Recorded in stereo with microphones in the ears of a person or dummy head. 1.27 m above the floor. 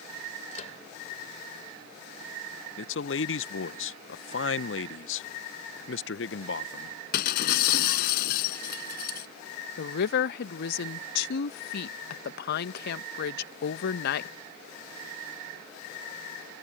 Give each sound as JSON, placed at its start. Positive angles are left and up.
{"t": 0.5, "sound": "a microwave", "side_deg": 40}
{"t": 2.8, "sound": "a man speaking", "side_deg": 65}
{"t": 7.1, "sound": "breaking glass", "side_deg": 55}
{"t": 9.8, "sound": "a woman speaking", "side_deg": 55}